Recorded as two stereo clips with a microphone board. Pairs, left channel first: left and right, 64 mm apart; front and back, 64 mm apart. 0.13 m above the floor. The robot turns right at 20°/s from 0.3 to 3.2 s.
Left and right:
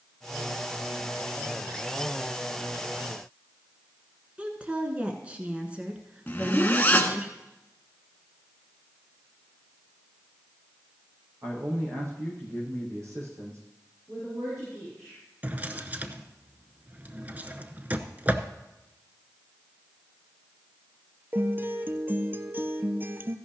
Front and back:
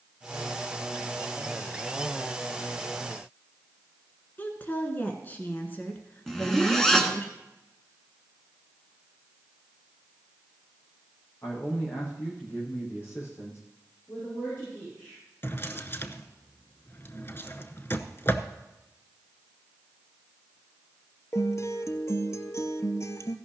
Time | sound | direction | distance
4.4 | a woman speaking | 35° right | 1.3 m
6.3 | a zipper | 80° left | 1.1 m
11.4 | a man speaking | 45° right | 5.5 m
14.1 | a woman speaking | 45° right | 5.5 m
15.4 | a drawer | 35° right | 0.7 m
21.3 | a guitar | 35° right | 0.6 m